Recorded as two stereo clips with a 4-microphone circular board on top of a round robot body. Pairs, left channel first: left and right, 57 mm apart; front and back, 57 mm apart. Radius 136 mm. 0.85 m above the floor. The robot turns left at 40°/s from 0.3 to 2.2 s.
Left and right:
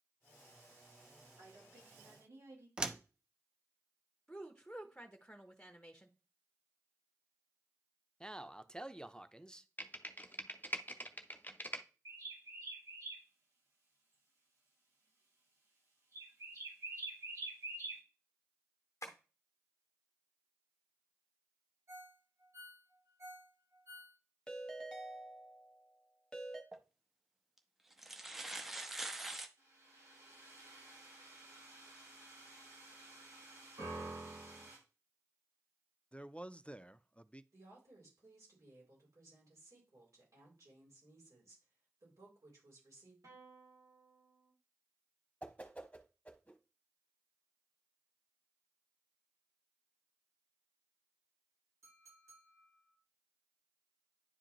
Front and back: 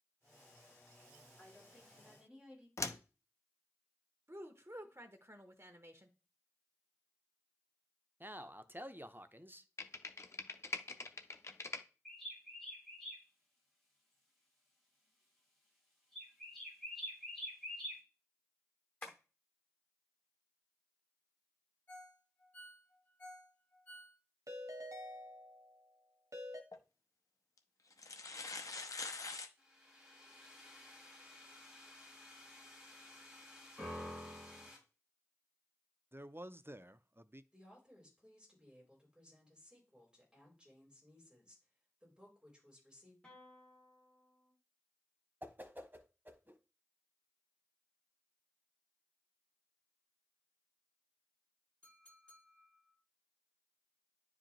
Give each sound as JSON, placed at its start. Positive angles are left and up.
{"t": 1.4, "sound": "a woman speaking", "azimuth_deg": -65, "distance_m": 4.0}
{"t": 2.8, "sound": "a door slam", "azimuth_deg": -15, "distance_m": 0.8}
{"t": 4.3, "sound": "a woman speaking", "azimuth_deg": 165, "distance_m": 0.9}
{"t": 8.2, "sound": "a man speaking", "azimuth_deg": 160, "distance_m": 0.8}
{"t": 9.8, "sound": "typing on a keyboard", "azimuth_deg": 35, "distance_m": 0.6}
{"t": 12.1, "sound": "a bird", "azimuth_deg": -85, "distance_m": 3.5}
{"t": 19.0, "sound": "tapping", "azimuth_deg": 55, "distance_m": 0.6}
{"t": 21.9, "sound": "a ringtone", "azimuth_deg": -60, "distance_m": 4.5}
{"t": 24.5, "sound": "a ringtone", "azimuth_deg": 170, "distance_m": 1.3}
{"t": 26.7, "sound": "crumpling", "azimuth_deg": -5, "distance_m": 0.8}
{"t": 29.6, "sound": "a hair dryer", "azimuth_deg": -95, "distance_m": 3.5}
{"t": 33.8, "sound": "a piano", "azimuth_deg": -100, "distance_m": 6.0}
{"t": 36.1, "sound": "a man speaking", "azimuth_deg": 155, "distance_m": 0.5}
{"t": 37.5, "sound": "a woman speaking", "azimuth_deg": -105, "distance_m": 4.0}
{"t": 43.2, "sound": "a guitar", "azimuth_deg": -70, "distance_m": 2.5}
{"t": 45.4, "sound": "a whoosh", "azimuth_deg": 150, "distance_m": 1.3}
{"t": 51.8, "sound": "a clink", "azimuth_deg": -70, "distance_m": 7.0}